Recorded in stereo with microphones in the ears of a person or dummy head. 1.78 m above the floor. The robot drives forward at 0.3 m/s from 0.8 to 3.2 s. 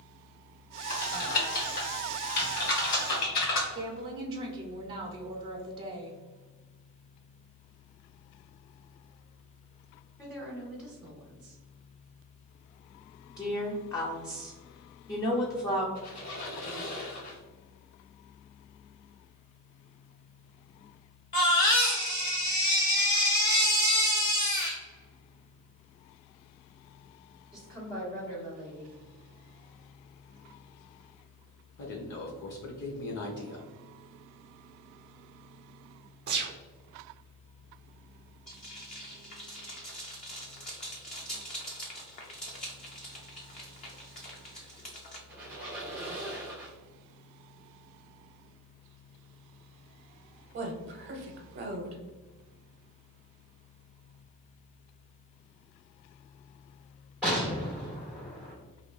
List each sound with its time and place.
0.9 s typing on a keyboard: 45° left (ahead or behind), 1.3 m; by 3.6 s 55° left (ahead or behind), 1.2 m
3.8 s a woman speaking: 25° right (ahead or behind), 0.7 m
10.2 s a woman speaking: 15° left (ahead or behind), 0.8 m
13.4 s a woman speaking: 20° left (ahead or behind), 0.5 m
15.9 s a squeak: 60° left (ahead or behind), 1.5 m
21.3 s a baby crying: 45° left (ahead or behind), 1.1 m
27.5 s a woman speaking: 20° left (ahead or behind), 1.8 m
31.8 s a man speaking: 50° left (ahead or behind), 0.9 m
36.3 s a gunshot: 50° right (ahead or behind), 0.5 m
38.5 s frying: 40° left (ahead or behind), 0.7 m
45.3 s a squeak: centre (ahead or behind), 1.1 m
50.5 s a woman speaking: 50° right (ahead or behind), 0.7 m
57.2 s an explosion: 5° left (ahead or behind), 1.9 m